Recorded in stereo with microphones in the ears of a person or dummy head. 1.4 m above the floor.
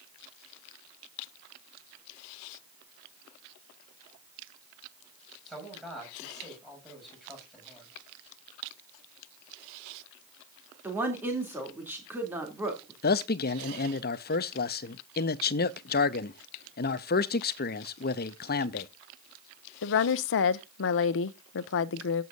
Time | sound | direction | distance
5.5 | a man speaking | centre (ahead or behind) | 7 m
10.8 | a woman speaking | 10° right (ahead or behind) | 2.5 m
13.0 | a man speaking | 35° left (ahead or behind) | 0.5 m
19.8 | a woman speaking | 65° left (ahead or behind) | 0.7 m